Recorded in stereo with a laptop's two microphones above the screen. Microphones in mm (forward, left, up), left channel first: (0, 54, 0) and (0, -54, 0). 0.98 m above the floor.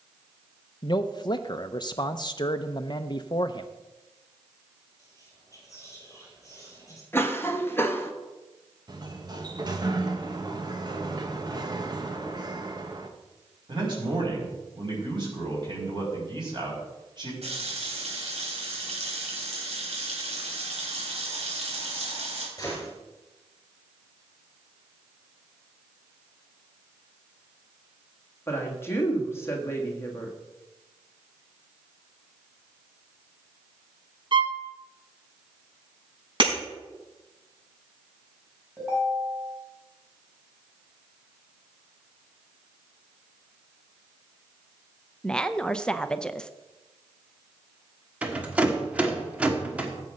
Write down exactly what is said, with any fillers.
No flicker of response stirred in the men before him. The next morning, when the goose girl came to let the geese out, she "But I do," said Lady Hibbert. Men are savages.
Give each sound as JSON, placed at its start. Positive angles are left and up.
{"t": 0.8, "sound": "a man speaking", "side_deg": 40, "distance_m": 0.6}
{"t": 5.0, "sound": "whispering", "side_deg": 30, "distance_m": 5.5}
{"t": 7.1, "sound": "a cough", "side_deg": 20, "distance_m": 1.2}
{"t": 8.9, "sound": "a sliding door", "side_deg": -40, "distance_m": 1.1}
{"t": 13.7, "sound": "a man speaking", "side_deg": -45, "distance_m": 6.0}
{"t": 17.4, "sound": "a running tap", "side_deg": -75, "distance_m": 3.5}
{"t": 22.6, "sound": "a gunshot", "side_deg": 30, "distance_m": 4.5}
{"t": 28.5, "sound": "a woman speaking", "side_deg": 25, "distance_m": 1.8}
{"t": 34.3, "sound": "a violin", "side_deg": -50, "distance_m": 1.1}
{"t": 36.4, "sound": "breaking glass", "side_deg": -50, "distance_m": 5.5}
{"t": 38.8, "sound": "a ringtone", "side_deg": -5, "distance_m": 4.0}
{"t": 45.2, "sound": "a woman speaking", "side_deg": 5, "distance_m": 0.7}
{"t": 48.2, "sound": "a rattle", "side_deg": -10, "distance_m": 1.2}